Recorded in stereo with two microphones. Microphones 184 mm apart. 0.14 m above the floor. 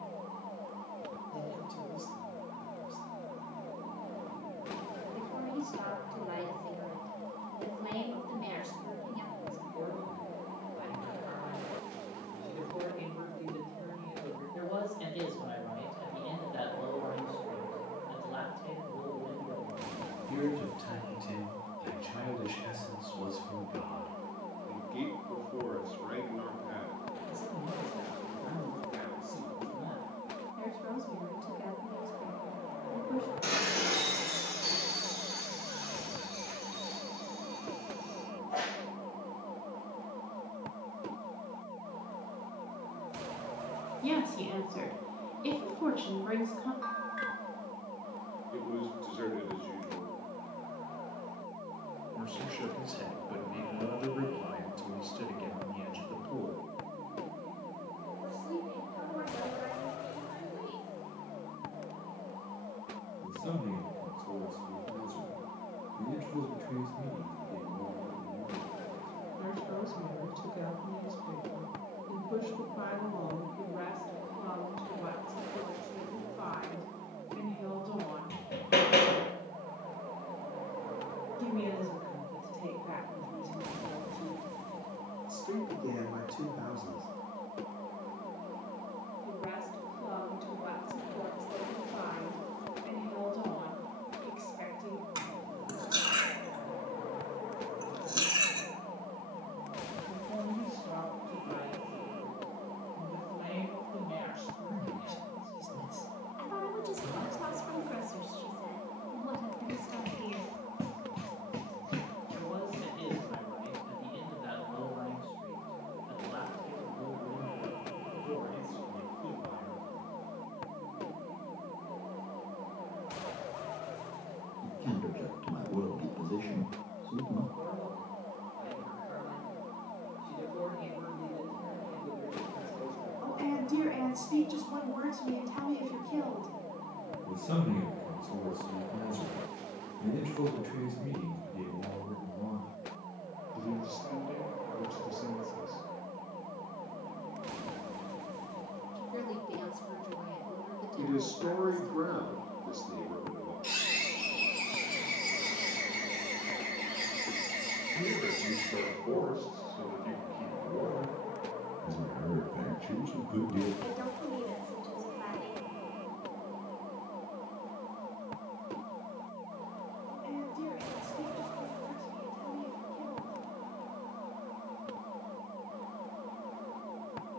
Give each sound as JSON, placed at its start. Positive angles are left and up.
{"t": 1.3, "sound": "a man speaking", "side_deg": 30, "distance_m": 2.0}
{"t": 5.0, "sound": "a woman speaking", "side_deg": -30, "distance_m": 1.2}
{"t": 9.8, "sound": "a man speaking", "side_deg": -25, "distance_m": 1.4}
{"t": 14.5, "sound": "a man speaking", "side_deg": 40, "distance_m": 3.5}
{"t": 20.3, "sound": "a man speaking", "side_deg": 25, "distance_m": 3.0}
{"t": 24.7, "sound": "a man speaking", "side_deg": 5, "distance_m": 1.3}
{"t": 27.3, "sound": "a man speaking", "side_deg": 15, "distance_m": 2.5}
{"t": 30.6, "sound": "a woman speaking", "side_deg": 5, "distance_m": 1.1}
{"t": 33.4, "sound": "dishes clattering", "side_deg": 65, "distance_m": 2.5}
{"t": 38.4, "sound": "a crack", "side_deg": 50, "distance_m": 2.5}
{"t": 44.0, "sound": "a woman speaking", "side_deg": 10, "distance_m": 1.1}
{"t": 46.8, "sound": "a bell", "side_deg": 0, "distance_m": 1.7}
{"t": 48.5, "sound": "a man speaking", "side_deg": 5, "distance_m": 1.6}
{"t": 52.1, "sound": "a man speaking", "side_deg": -5, "distance_m": 1.4}
{"t": 58.2, "sound": "a woman speaking", "side_deg": 70, "distance_m": 3.0}
{"t": 63.2, "sound": "a man speaking", "side_deg": 55, "distance_m": 2.5}
{"t": 69.4, "sound": "a woman speaking", "side_deg": 25, "distance_m": 1.4}
{"t": 73.6, "sound": "a woman speaking", "side_deg": 5, "distance_m": 1.6}
{"t": 78.3, "sound": "hammering", "side_deg": 70, "distance_m": 0.9}
{"t": 81.4, "sound": "a woman speaking", "side_deg": 45, "distance_m": 2.5}
{"t": 85.3, "sound": "a man speaking", "side_deg": -25, "distance_m": 1.4}
{"t": 89.2, "sound": "a woman speaking", "side_deg": 20, "distance_m": 2.5}
{"t": 95.2, "sound": "cutlery clinking", "side_deg": -25, "distance_m": 0.6}
{"t": 99.9, "sound": "a woman speaking", "side_deg": 35, "distance_m": 2.0}
{"t": 104.7, "sound": "a man speaking", "side_deg": 20, "distance_m": 1.0}
{"t": 106.4, "sound": "a woman speaking", "side_deg": 15, "distance_m": 1.0}
{"t": 109.7, "sound": "running footsteps", "side_deg": -70, "distance_m": 1.0}
{"t": 112.3, "sound": "a man speaking", "side_deg": 5, "distance_m": 1.1}
{"t": 118.1, "sound": "a man speaking", "side_deg": 45, "distance_m": 1.5}
{"t": 124.6, "sound": "a man speaking", "side_deg": 10, "distance_m": 1.5}
{"t": 127.6, "sound": "a man speaking", "side_deg": 35, "distance_m": 2.0}
{"t": 133.2, "sound": "a woman speaking", "side_deg": -20, "distance_m": 1.1}
{"t": 137.2, "sound": "a man speaking", "side_deg": 50, "distance_m": 3.0}
{"t": 143.6, "sound": "a man speaking", "side_deg": 45, "distance_m": 2.5}
{"t": 148.9, "sound": "a woman speaking", "side_deg": 25, "distance_m": 1.4}
{"t": 151.0, "sound": "a man speaking", "side_deg": -20, "distance_m": 1.1}
{"t": 153.6, "sound": "a bird", "side_deg": 50, "distance_m": 1.9}
{"t": 157.9, "sound": "a man speaking", "side_deg": 20, "distance_m": 2.5}
{"t": 161.8, "sound": "a man speaking", "side_deg": -35, "distance_m": 1.6}
{"t": 163.8, "sound": "a woman speaking", "side_deg": 5, "distance_m": 1.4}
{"t": 170.1, "sound": "a woman speaking", "side_deg": 35, "distance_m": 3.0}